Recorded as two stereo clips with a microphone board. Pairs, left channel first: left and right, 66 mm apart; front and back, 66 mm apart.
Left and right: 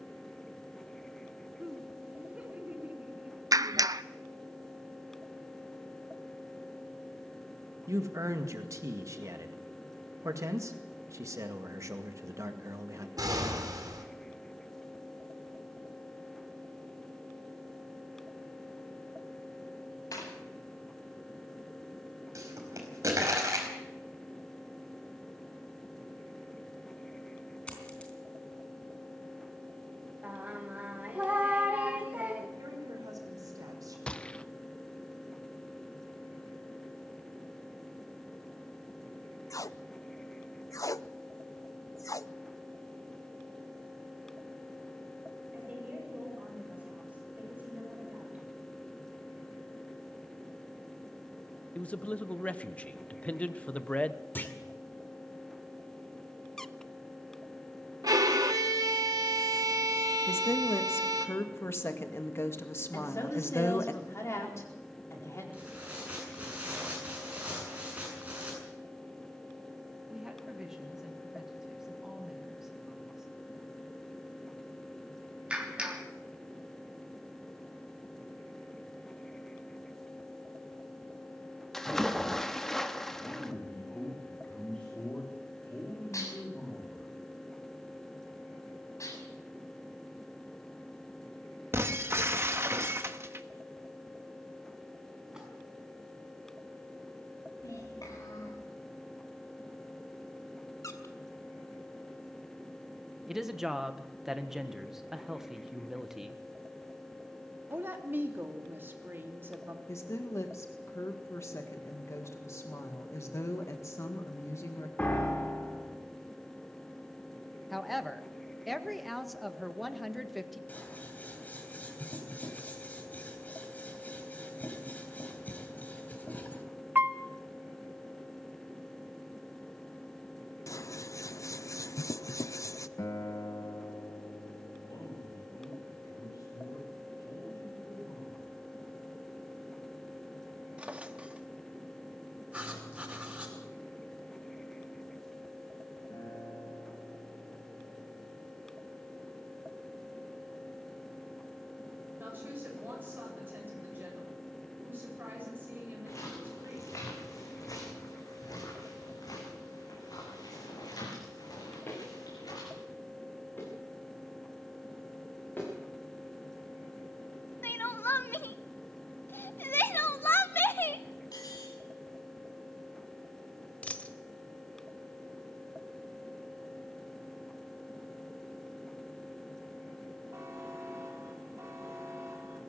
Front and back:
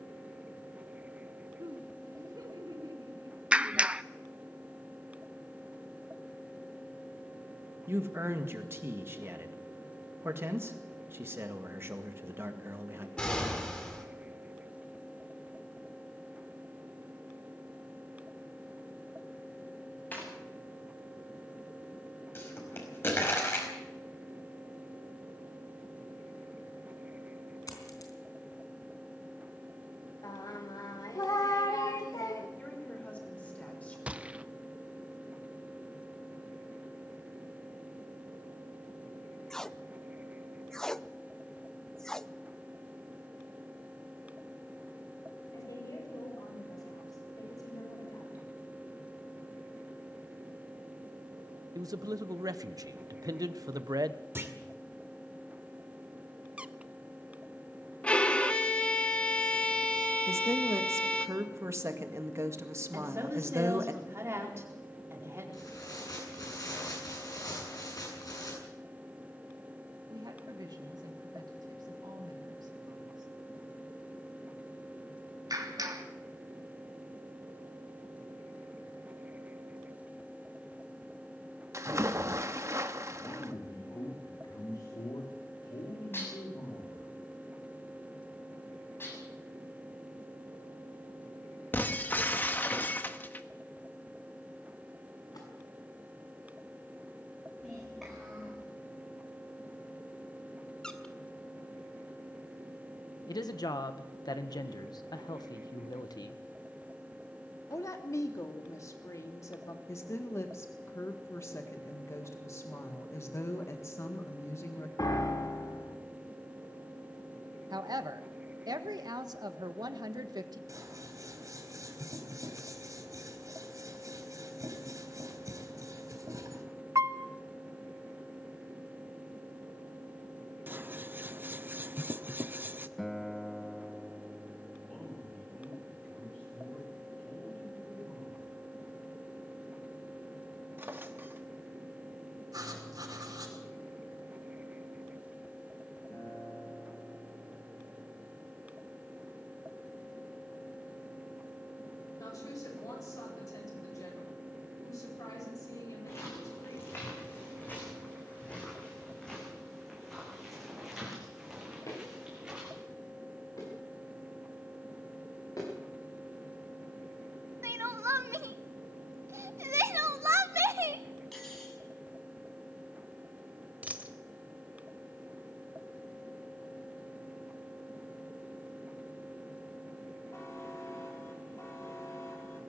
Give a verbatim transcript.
You've earned your tea, she added. Hortense, she said over her shoulder to the dark girl behind. He was a political refugee, dependent for the bread. His thin lips curved for a second in the ghost of a smile, so as though were cut out and the head. We had provisions and preventatives in all manners of roles. It is a job that engenders a healthy humility. Oh, let me go, Miss Green, said Buck. His thin lips curved for a second in the ghost of a smile, as though at some amusing record. However, every ounce of her one hundred fifty... Malchus at once sought the tent of the general, who was surprised at seeing him on the street. They don't love me! They don't love me!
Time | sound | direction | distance
1.6 | laughter | 160° right | 2.5 m
3.5 | a clap | 105° right | 0.5 m
7.9 | a man speaking | 125° right | 2 m
13.2 | an explosion | 75° right | 4 m
20.1 | tearing paper | 65° left | 10 m
22.4 | a pop | 55° right | 5.5 m
27.7 | a dropped coin | 20° left | 4 m
30.2 | singing | 25° right | 2.5 m
32.6 | a woman speaking | 70° right | 5.5 m
34.1 | a gunshot | 140° left | 0.6 m
39.5 | tape being pulled | 80° left | 0.6 m
45.5 | a woman speaking | 25° right | 7 m
51.8 | a man speaking | 160° left | 1.0 m
54.4 | a clunk | 140° left | 1.8 m
56.6 | a squeak | 155° left | 0.6 m
58.0 | a violin | 70° right | 1.6 m
60.3 | a woman speaking | 135° left | 1.8 m
62.9 | a woman speaking | 130° left | 4.5 m
65.5 | tearing paper | 25° right | 8.5 m
70.1 | a woman speaking | 175° right | 2 m
75.5 | a clap | 165° right | 3 m
81.7 | a splash | 170° left | 1.2 m
83.1 | a man speaking | 15° left | 4 m
86.1 | dishes clattering | 55° left | 7 m
91.7 | breaking glass | 55° right | 1.3 m
95.3 | a splash | 10° right | 6 m
97.6 | a child speaking | 95° left | 4.5 m
100.8 | a squeak | 75° left | 1.9 m
103.3 | a woman speaking | 5° right | 1.6 m
107.7 | a woman speaking | 35° right | 2.5 m
109.9 | a woman speaking | 45° left | 1.9 m
115.0 | a piano | 25° left | 2.5 m
117.7 | a woman speaking | straight behind | 1.5 m
120.7 | scissors | 150° left | 3 m
127.0 | a piano | 145° right | 1.0 m
130.7 | scissors | 120° left | 0.6 m
133.0 | a guitar | 90° left | 0.9 m
134.8 | a man speaking | 70° left | 8.5 m
140.8 | a drawer | 150° right | 1.2 m
142.5 | writing | 160° right | 5.5 m
146.1 | a guitar | 45° left | 7.5 m
152.2 | a woman speaking | 30° right | 9.5 m
156.1 | footsteps | 50° left | 8.5 m
161.9 | footsteps | 35° left | 8.5 m
167.6 | crying | 140° left | 0.5 m
171.3 | cutlery clinking | 85° left | 6.5 m
173.8 | a dropped coin | 135° left | 1.5 m
180.3 | a buzzer | 45° right | 3.5 m